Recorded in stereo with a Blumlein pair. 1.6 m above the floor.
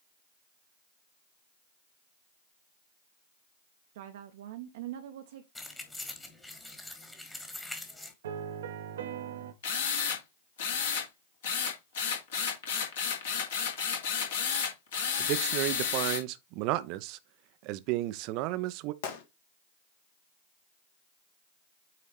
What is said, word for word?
Drive out one, and another will take... The dictionary defines monotonous as being synonymous with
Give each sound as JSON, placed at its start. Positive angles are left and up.
{"t": 4.0, "sound": "a woman speaking", "azimuth_deg": -55, "distance_m": 0.7}
{"t": 5.5, "sound": "keys jangling", "azimuth_deg": 10, "distance_m": 1.5}
{"t": 8.2, "sound": "a piano", "azimuth_deg": -60, "distance_m": 0.8}
{"t": 9.6, "sound": "a drill", "azimuth_deg": 60, "distance_m": 2.0}
{"t": 15.2, "sound": "a man speaking", "azimuth_deg": -45, "distance_m": 0.5}
{"t": 19.0, "sound": "a gunshot", "azimuth_deg": 55, "distance_m": 1.4}